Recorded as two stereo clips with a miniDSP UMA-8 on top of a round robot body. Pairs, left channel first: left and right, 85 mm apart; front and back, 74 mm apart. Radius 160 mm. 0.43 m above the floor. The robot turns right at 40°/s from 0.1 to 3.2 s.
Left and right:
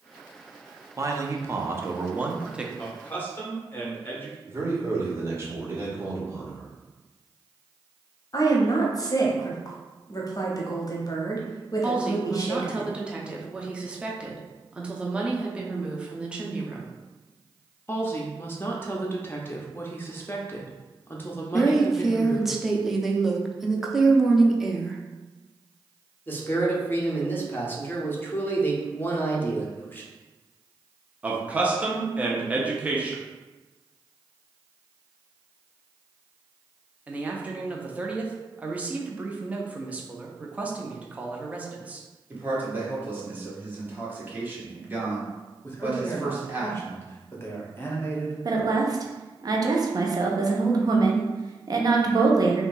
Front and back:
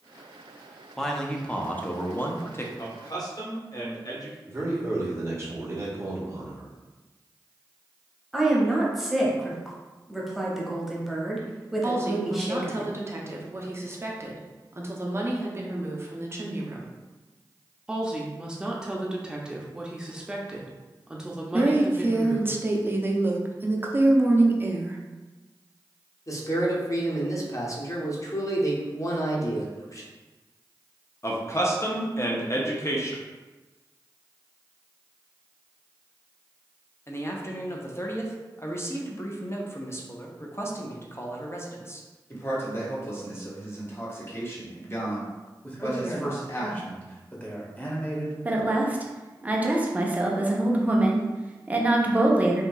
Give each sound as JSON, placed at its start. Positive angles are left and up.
{"t": 1.0, "sound": "a man speaking", "azimuth_deg": -85, "distance_m": 0.9}
{"t": 2.8, "sound": "a man speaking", "azimuth_deg": 10, "distance_m": 1.5}
{"t": 4.5, "sound": "a man speaking", "azimuth_deg": -140, "distance_m": 1.5}
{"t": 8.3, "sound": "a woman speaking", "azimuth_deg": 95, "distance_m": 1.0}
{"t": 11.8, "sound": "a woman speaking", "azimuth_deg": -160, "distance_m": 1.0}
{"t": 17.9, "sound": "a woman speaking", "azimuth_deg": 110, "distance_m": 0.8}
{"t": 21.5, "sound": "a woman speaking", "azimuth_deg": -170, "distance_m": 0.8}
{"t": 26.3, "sound": "a man speaking", "azimuth_deg": 30, "distance_m": 1.2}
{"t": 31.2, "sound": "a man speaking", "azimuth_deg": -25, "distance_m": 0.8}
{"t": 37.1, "sound": "a man speaking", "azimuth_deg": -25, "distance_m": 1.0}
{"t": 42.3, "sound": "a man speaking", "azimuth_deg": -35, "distance_m": 1.8}
{"t": 45.6, "sound": "a man speaking", "azimuth_deg": 50, "distance_m": 1.3}
{"t": 48.5, "sound": "a woman speaking", "azimuth_deg": -115, "distance_m": 1.0}